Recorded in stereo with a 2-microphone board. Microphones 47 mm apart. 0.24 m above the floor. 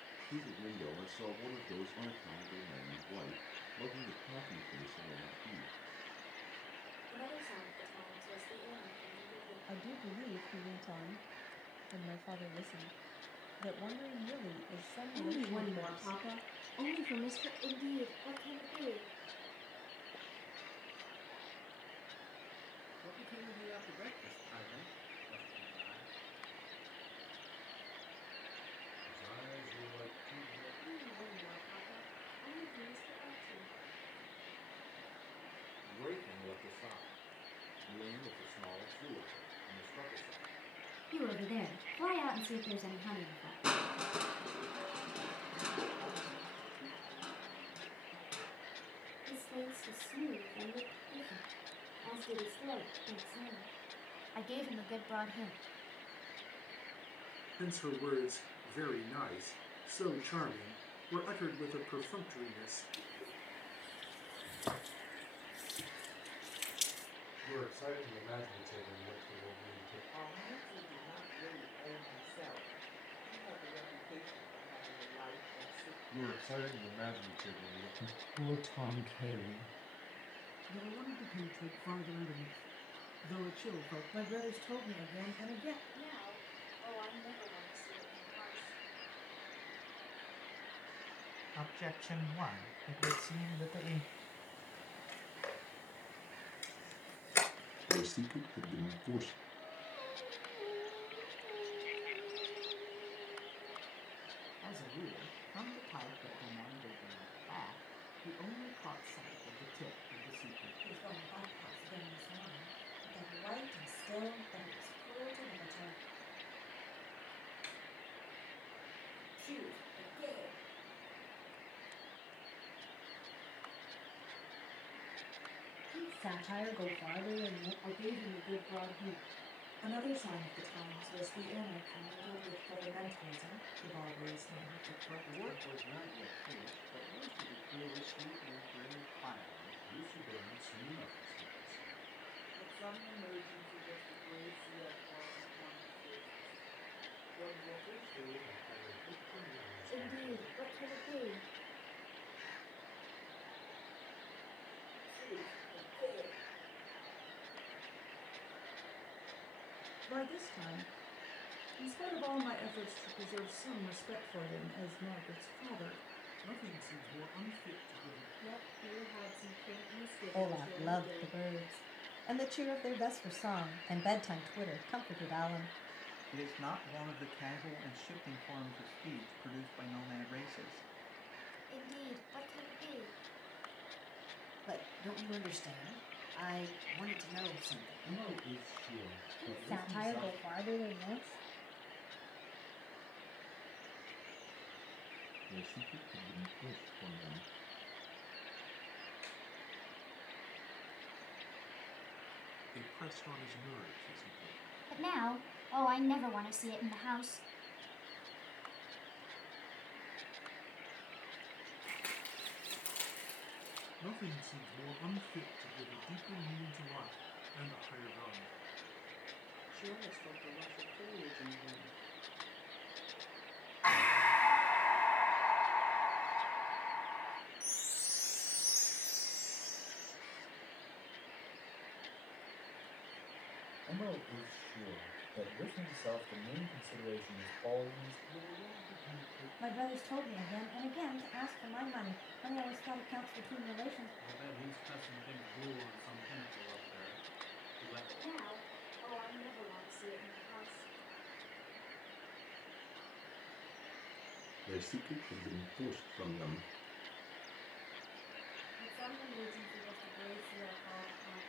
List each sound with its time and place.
0.3 s a man speaking: 10° right (ahead or behind), 2.5 m
7.1 s a woman speaking: 75° left (ahead or behind), 5.5 m
9.7 s a woman speaking: 20° left (ahead or behind), 0.9 m
15.2 s a woman speaking: 5° left (ahead or behind), 3.5 m
17.6 s a woman speaking: 65° right (ahead or behind), 6 m
23.0 s a man speaking: 70° right (ahead or behind), 2.5 m
29.1 s a man speaking: 80° left, 8 m
30.8 s a woman speaking: 65° left (ahead or behind), 8 m
35.9 s a man speaking: 35° left (ahead or behind), 4 m
41.1 s a woman speaking: 35° left (ahead or behind), 2.5 m
43.6 s crushing: 20° right (ahead or behind), 0.9 m
49.3 s a woman speaking: 45° right (ahead or behind), 1.8 m
54.4 s a woman speaking: 10° right (ahead or behind), 1.3 m
57.6 s a man speaking: 55° left (ahead or behind), 2.5 m
62.9 s crushing: 10° right (ahead or behind), 4.5 m
67.4 s a man speaking: 85° left, 9 m
70.1 s a woman speaking: 35° left (ahead or behind), 5.5 m
76.1 s a man speaking: 30° left (ahead or behind), 1.2 m
78.0 s a woman speaking: 25° left (ahead or behind), 1.1 m
80.7 s a man speaking: 25° left (ahead or behind), 2 m
84.1 s a woman speaking: 35° right (ahead or behind), 3 m
85.8 s a woman speaking: 60° left (ahead or behind), 9.5 m
91.5 s a man speaking: 20° left (ahead or behind), 1.4 m
93.0 s a camera shutter: 70° left (ahead or behind), 2.5 m
97.9 s a man speaking: 5° left (ahead or behind), 2.0 m
99.5 s singing: 45° left (ahead or behind), 2 m
104.6 s a man speaking: 25° left (ahead or behind), 1.9 m
110.8 s a woman speaking: 75° left (ahead or behind), 7 m
117.6 s a snare drum: 50° right (ahead or behind), 2 m
119.4 s a man speaking: 60° right (ahead or behind), 3.5 m
125.9 s a woman speaking: 5° left (ahead or behind), 1.7 m
127.8 s a woman speaking: 80° left, 9 m
129.8 s a woman speaking: 70° right (ahead or behind), 5 m
135.3 s a man speaking: 25° left (ahead or behind), 1.8 m
139.9 s a man speaking: 65° left (ahead or behind), 6 m
142.6 s a woman speaking: 50° left (ahead or behind), 6.5 m
147.8 s a man speaking: 70° left (ahead or behind), 9.5 m
149.9 s a woman speaking: 65° left (ahead or behind), 8.5 m
155.1 s a man speaking: 45° left (ahead or behind), 6.5 m
160.1 s a woman speaking: 65° left (ahead or behind), 2.5 m
166.4 s a man speaking: 50° right (ahead or behind), 2.5 m
168.4 s a woman speaking: 45° left (ahead or behind), 4 m
170.3 s a woman speaking: 15° left (ahead or behind), 1.0 m
176.3 s a man speaking: 20° right (ahead or behind), 1.4 m
181.7 s a woman speaking: 10° right (ahead or behind), 1.3 m
184.7 s a man speaking: 30° right (ahead or behind), 1.9 m
188.0 s a man speaking: 75° right (ahead or behind), 5 m
189.4 s a woman speaking: 25° left (ahead or behind), 1.1 m
195.5 s a man speaking: 25° right (ahead or behind), 1.1 m
199.2 s a snare drum: 70° right (ahead or behind), 4 m
202.7 s a woman speaking: 5° left (ahead or behind), 1.9 m
204.9 s a woman speaking: 20° right (ahead or behind), 1.8 m
211.8 s crumpling: 45° left (ahead or behind), 4 m
214.0 s a man speaking: 45° left (ahead or behind), 2 m
219.7 s a woman speaking: 20° right (ahead or behind), 3.5 m
223.8 s breathing: 45° left (ahead or behind), 2 m
227.6 s a chime: 75° left (ahead or behind), 7 m
233.9 s a man speaking: 65° right (ahead or behind), 7.5 m
238.3 s a man speaking: 85° left, 8.5 m
239.6 s a woman speaking: 15° right (ahead or behind), 1.2 m
244.2 s a man speaking: 35° left (ahead or behind), 3 m
248.1 s a woman speaking: 50° left (ahead or behind), 7.5 m
254.7 s a man speaking: 25° right (ahead or behind), 3 m
258.8 s a woman speaking: 65° left (ahead or behind), 9 m